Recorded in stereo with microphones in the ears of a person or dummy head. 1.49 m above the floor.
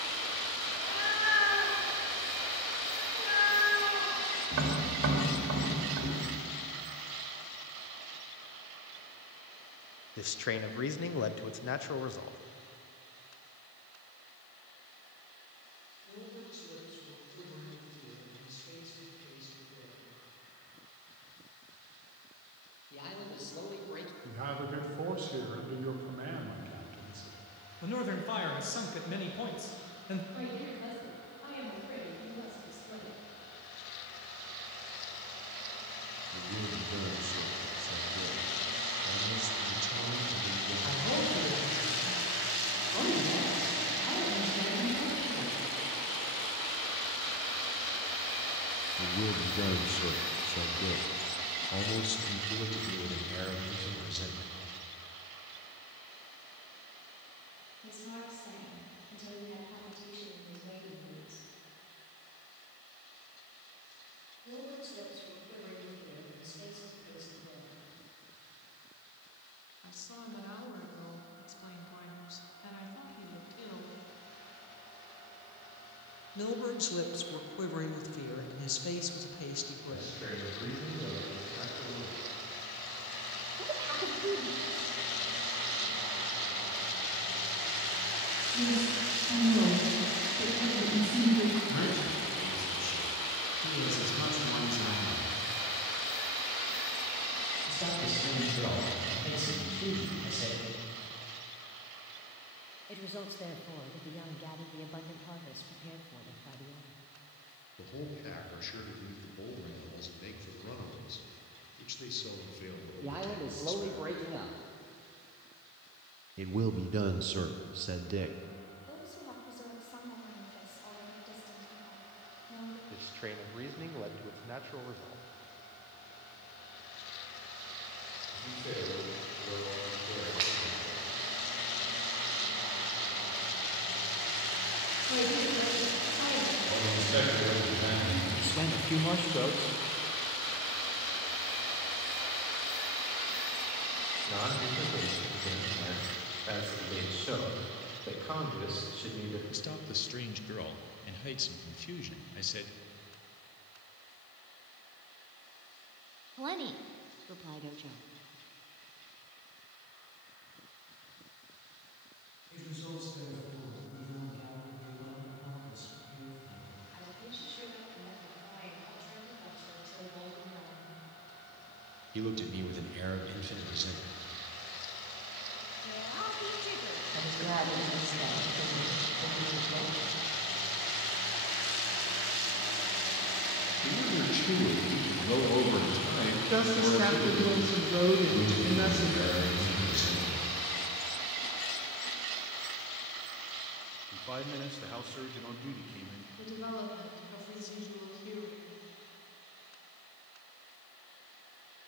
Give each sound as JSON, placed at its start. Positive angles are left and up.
{"t": 0.7, "sound": "a cat meowing", "side_deg": 40, "distance_m": 1.8}
{"t": 4.5, "sound": "tapping", "side_deg": -75, "distance_m": 2.0}
{"t": 10.2, "sound": "a man speaking", "side_deg": 65, "distance_m": 0.6}
{"t": 16.0, "sound": "a woman speaking", "side_deg": 40, "distance_m": 5.0}
{"t": 22.9, "sound": "a man speaking", "side_deg": 55, "distance_m": 1.7}
{"t": 24.2, "sound": "a man speaking", "side_deg": -45, "distance_m": 1.4}
{"t": 27.8, "sound": "a man speaking", "side_deg": 50, "distance_m": 0.8}
{"t": 30.3, "sound": "a woman speaking", "side_deg": 50, "distance_m": 4.0}
{"t": 36.3, "sound": "a man speaking", "side_deg": -65, "distance_m": 1.2}
{"t": 40.8, "sound": "a man speaking", "side_deg": 80, "distance_m": 2.0}
{"t": 42.9, "sound": "a woman speaking", "side_deg": 10, "distance_m": 4.0}
{"t": 49.0, "sound": "a man speaking", "side_deg": 35, "distance_m": 0.6}
{"t": 52.5, "sound": "a man speaking", "side_deg": 0, "distance_m": 1.3}
{"t": 57.8, "sound": "a woman speaking", "side_deg": 40, "distance_m": 3.0}
{"t": 64.4, "sound": "a woman speaking", "side_deg": 60, "distance_m": 5.0}
{"t": 69.8, "sound": "a woman speaking", "side_deg": 80, "distance_m": 1.5}
{"t": 76.3, "sound": "a woman speaking", "side_deg": 75, "distance_m": 1.1}
{"t": 79.9, "sound": "a man speaking", "side_deg": 20, "distance_m": 4.0}
{"t": 83.6, "sound": "a woman speaking", "side_deg": -25, "distance_m": 1.5}
{"t": 88.5, "sound": "a woman speaking", "side_deg": 0, "distance_m": 3.5}
{"t": 91.7, "sound": "a man speaking", "side_deg": 85, "distance_m": 1.5}
{"t": 97.7, "sound": "a man speaking", "side_deg": 15, "distance_m": 3.0}
{"t": 102.9, "sound": "a woman speaking", "side_deg": 10, "distance_m": 0.8}
{"t": 107.8, "sound": "a man speaking", "side_deg": 55, "distance_m": 1.4}
{"t": 113.0, "sound": "a man speaking", "side_deg": -15, "distance_m": 0.7}
{"t": 116.4, "sound": "a man speaking", "side_deg": -40, "distance_m": 0.5}
{"t": 118.9, "sound": "a woman speaking", "side_deg": 20, "distance_m": 1.9}
{"t": 122.9, "sound": "a man speaking", "side_deg": -10, "distance_m": 0.8}
{"t": 128.3, "sound": "a man speaking", "side_deg": 35, "distance_m": 4.0}
{"t": 130.2, "sound": "a splash", "side_deg": -20, "distance_m": 0.6}
{"t": 135.1, "sound": "a woman speaking", "side_deg": 65, "distance_m": 1.3}
{"t": 136.7, "sound": "a man speaking", "side_deg": -35, "distance_m": 3.0}
{"t": 138.3, "sound": "a man speaking", "side_deg": 15, "distance_m": 1.0}
{"t": 144.3, "sound": "a man speaking", "side_deg": -5, "distance_m": 2.0}
{"t": 149.5, "sound": "a man speaking", "side_deg": 45, "distance_m": 0.8}
{"t": 156.4, "sound": "a woman speaking", "side_deg": -20, "distance_m": 0.5}
{"t": 162.5, "sound": "a woman speaking", "side_deg": 60, "distance_m": 4.0}
{"t": 166.9, "sound": "a woman speaking", "side_deg": 10, "distance_m": 5.0}
{"t": 172.1, "sound": "a man speaking", "side_deg": -60, "distance_m": 1.0}
{"t": 175.8, "sound": "a woman speaking", "side_deg": 60, "distance_m": 0.8}
{"t": 177.1, "sound": "a woman speaking", "side_deg": -45, "distance_m": 1.5}
{"t": 183.8, "sound": "a man speaking", "side_deg": 45, "distance_m": 1.5}
{"t": 186.5, "sound": "a woman speaking", "side_deg": -15, "distance_m": 0.8}
{"t": 188.2, "sound": "a man speaking", "side_deg": 75, "distance_m": 4.0}
{"t": 194.1, "sound": "a man speaking", "side_deg": -5, "distance_m": 0.9}
{"t": 196.4, "sound": "a woman speaking", "side_deg": 80, "distance_m": 2.0}